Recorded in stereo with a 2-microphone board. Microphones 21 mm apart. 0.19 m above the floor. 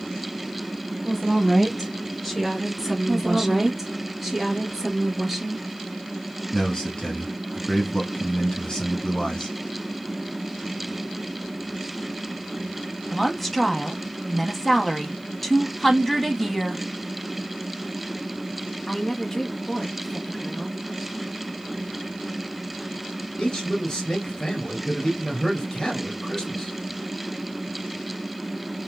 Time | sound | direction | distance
1.0 | a woman speaking | 15° left (ahead or behind) | 3 m
3.1 | a woman speaking | centre (ahead or behind) | 3 m
6.5 | a man speaking | 35° left (ahead or behind) | 2.0 m
13.1 | a woman speaking | 10° left (ahead or behind) | 1.1 m
18.9 | a woman speaking | 25° left (ahead or behind) | 1.6 m
23.4 | a man speaking | 30° left (ahead or behind) | 3 m